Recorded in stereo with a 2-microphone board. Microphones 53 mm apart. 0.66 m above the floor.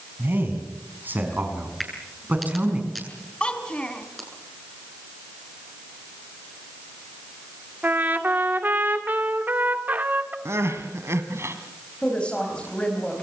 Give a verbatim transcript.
Hey, said Otto, but tell me, Okay. So this song is grim look.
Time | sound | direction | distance
0.2 | a man speaking | 45° right (ahead or behind) | 6 m
1.8 | a crack | centre (ahead or behind) | 8 m
3.4 | a child speaking | 20° left (ahead or behind) | 3.5 m
7.8 | a trumpet | 40° right (ahead or behind) | 2.0 m
10.4 | crying | 60° right (ahead or behind) | 2 m
12.0 | a woman speaking | 20° left (ahead or behind) | 4.5 m